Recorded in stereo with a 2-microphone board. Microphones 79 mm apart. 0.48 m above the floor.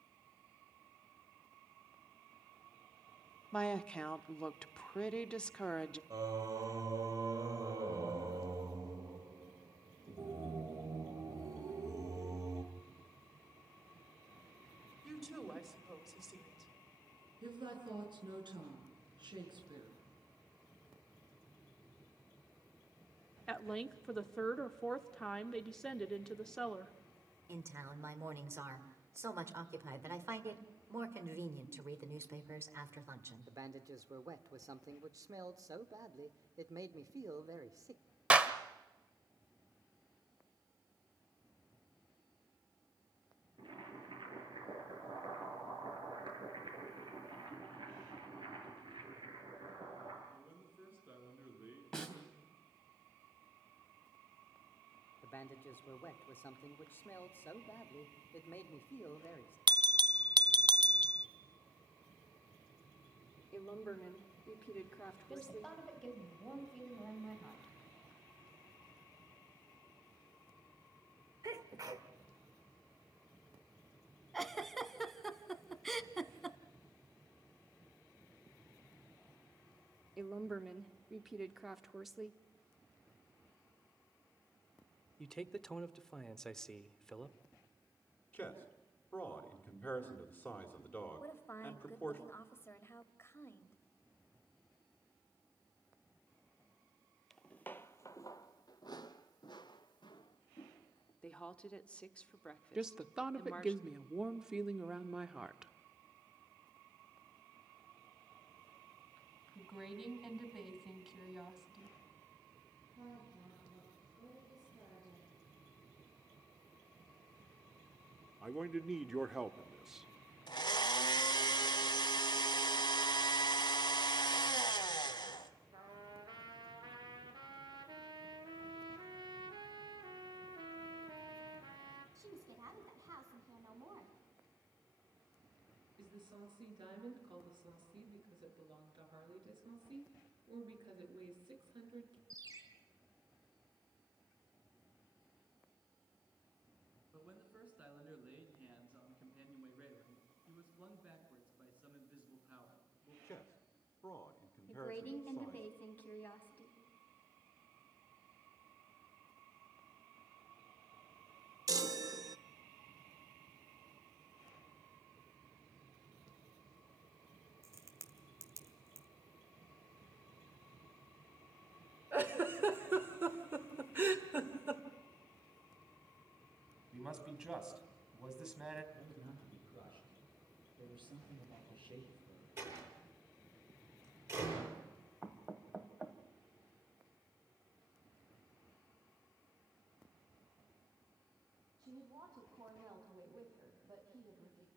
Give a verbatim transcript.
My account looked pretty discouraging. You too, I suppose, you see it. Give thy thoughts no tongue. Shakespeare. At length, for the third or fourth time, they descended into the cellar. In town, my mornings are so much occupied that I find it more convenient to read the newspapers after luncheon. The bandages were wet with something which smelled so badly, it made me feel very sick. The bandages were wet with something which smelled so badly, it made me feel very sick. A lumberman, repeated Kraft hoarsely. Just the thought of it gives me a warm feeling around my heart. A lumberman, repeated Kraft hoarsely. You take the tone of defiance, I see, Philip. Chest, broad in comparison to the size of the dog. What a fine, good-looking officer, and how kind. They halted at six for breakfast. Just the thought of it marched... gives me a warm feeling around my heart. Grading and debasing curiosity. I'm going to need your help in this. She must get out of that house and hear no more. Is the Sancy diamond called the Sancy because it belonged to Harley de Sancy, or because it weighs six hundred... But when the first islander laid hands on the companionway railing, he was flung backwards by some invisible power. Chest, broad in comparison to the size. And debasing curiosity. We must be just. Was this man at... It was not to be crushed. There was something about the shape of her. She had wanted Cornell to wait with her, but he had refused.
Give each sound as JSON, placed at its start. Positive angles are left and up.
{"t": 3.5, "sound": "a woman speaking", "side_deg": 15, "distance_m": 0.7}
{"t": 6.1, "sound": "singing", "side_deg": -50, "distance_m": 2.0}
{"t": 15.0, "sound": "a woman speaking", "side_deg": -5, "distance_m": 2.5}
{"t": 17.4, "sound": "a woman speaking", "side_deg": -70, "distance_m": 6.0}
{"t": 23.5, "sound": "a woman speaking", "side_deg": 10, "distance_m": 0.8}
{"t": 27.5, "sound": "a woman speaking", "side_deg": -35, "distance_m": 1.8}
{"t": 33.5, "sound": "a man speaking", "side_deg": -45, "distance_m": 1.0}
{"t": 38.3, "sound": "a clap", "side_deg": -15, "distance_m": 1.3}
{"t": 43.6, "sound": "boiling", "side_deg": -80, "distance_m": 6.5}
{"t": 50.3, "sound": "a man speaking", "side_deg": -25, "distance_m": 7.5}
{"t": 51.9, "sound": "a snare drum", "side_deg": 10, "distance_m": 3.5}
{"t": 55.2, "sound": "a man speaking", "side_deg": 25, "distance_m": 1.4}
{"t": 59.7, "sound": "a bell", "side_deg": -70, "distance_m": 0.6}
{"t": 63.5, "sound": "a woman speaking", "side_deg": 15, "distance_m": 1.3}
{"t": 65.3, "sound": "a woman speaking", "side_deg": -5, "distance_m": 2.5}
{"t": 71.4, "sound": "a sneeze", "side_deg": -50, "distance_m": 1.7}
{"t": 74.3, "sound": "a giggle", "side_deg": 5, "distance_m": 1.0}
{"t": 80.2, "sound": "a woman speaking", "side_deg": -5, "distance_m": 0.8}
{"t": 85.2, "sound": "a man speaking", "side_deg": 5, "distance_m": 1.0}
{"t": 88.3, "sound": "a man speaking", "side_deg": 10, "distance_m": 2.0}
{"t": 91.2, "sound": "a woman speaking", "side_deg": 30, "distance_m": 1.7}
{"t": 97.3, "sound": "footsteps", "side_deg": 5, "distance_m": 0.7}
{"t": 101.2, "sound": "a woman speaking", "side_deg": 15, "distance_m": 1.1}
{"t": 102.8, "sound": "a woman speaking", "side_deg": -10, "distance_m": 0.8}
{"t": 109.5, "sound": "a woman speaking", "side_deg": -5, "distance_m": 3.0}
{"t": 113.0, "sound": "a woman speaking", "side_deg": -55, "distance_m": 8.5}
{"t": 118.4, "sound": "a man speaking", "side_deg": -5, "distance_m": 0.8}
{"t": 120.5, "sound": "a blender", "side_deg": 70, "distance_m": 1.1}
{"t": 125.7, "sound": "a trumpet", "side_deg": -65, "distance_m": 1.7}
{"t": 132.2, "sound": "a woman speaking", "side_deg": -45, "distance_m": 3.5}
{"t": 136.0, "sound": "a woman speaking", "side_deg": -70, "distance_m": 6.0}
{"t": 142.3, "sound": "a ringtone", "side_deg": -40, "distance_m": 3.5}
{"t": 147.1, "sound": "a man speaking", "side_deg": -15, "distance_m": 5.0}
{"t": 153.2, "sound": "a man speaking", "side_deg": 30, "distance_m": 1.1}
{"t": 154.7, "sound": "a woman speaking", "side_deg": 25, "distance_m": 3.5}
{"t": 161.7, "sound": "a chime", "side_deg": -45, "distance_m": 0.6}
{"t": 167.6, "sound": "a crack", "side_deg": -40, "distance_m": 2.0}
{"t": 172.1, "sound": "a giggle", "side_deg": -25, "distance_m": 1.9}
{"t": 176.9, "sound": "a man speaking", "side_deg": -10, "distance_m": 3.5}
{"t": 178.9, "sound": "a man speaking", "side_deg": -80, "distance_m": 9.0}
{"t": 182.6, "sound": "a door slam", "side_deg": -40, "distance_m": 9.5}
{"t": 185.2, "sound": "knocking", "side_deg": -10, "distance_m": 1.5}
{"t": 191.8, "sound": "a woman speaking", "side_deg": -55, "distance_m": 3.5}